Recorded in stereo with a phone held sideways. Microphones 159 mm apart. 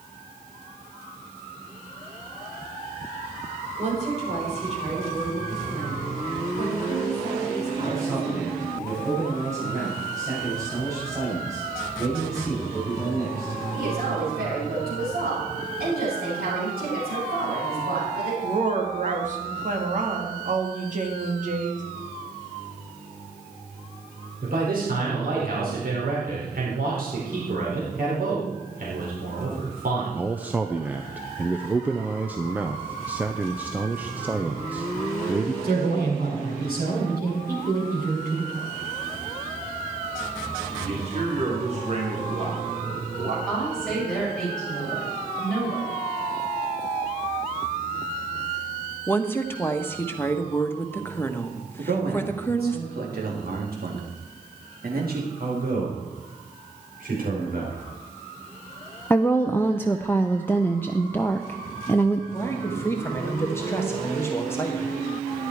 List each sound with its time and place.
3.8 s a woman speaking: 45° right (ahead or behind), 6.5 m
7.8 s a man speaking: 20° right (ahead or behind), 7.5 m
13.8 s a woman speaking: 80° right, 8 m
18.4 s a woman speaking: 55° right (ahead or behind), 2.5 m
24.4 s a man speaking: 65° right (ahead or behind), 4 m
30.1 s a man speaking: 10° right (ahead or behind), 0.7 m
35.6 s a man speaking: 70° right (ahead or behind), 6.5 m
40.8 s a man speaking: 45° right (ahead or behind), 3 m
43.5 s a woman speaking: 5° left (ahead or behind), 7 m
49.1 s a woman speaking: 15° left (ahead or behind), 1.2 m
51.8 s a man speaking: 80° right, 3.5 m
55.4 s a man speaking: 65° right (ahead or behind), 5 m
59.1 s a woman speaking: 15° left (ahead or behind), 0.6 m
62.3 s a man speaking: 15° left (ahead or behind), 1.3 m